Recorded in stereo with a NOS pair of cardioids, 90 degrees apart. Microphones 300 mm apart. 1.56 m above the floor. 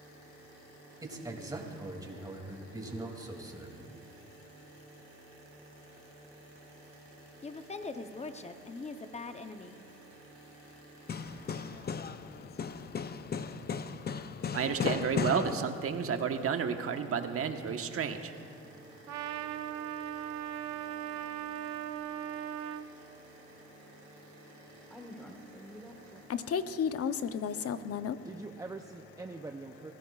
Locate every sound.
1.0 s a man speaking: 15° right, 2.5 m
7.4 s a woman speaking: 25° left, 0.8 m
11.1 s hammering: 35° left, 0.6 m
14.5 s a man speaking: 55° right, 1.2 m
19.1 s a trumpet: 70° right, 0.7 m
24.9 s a woman speaking: 5° left, 1.2 m
26.3 s a woman speaking: 55° left, 0.7 m
28.2 s a woman speaking: 10° right, 0.6 m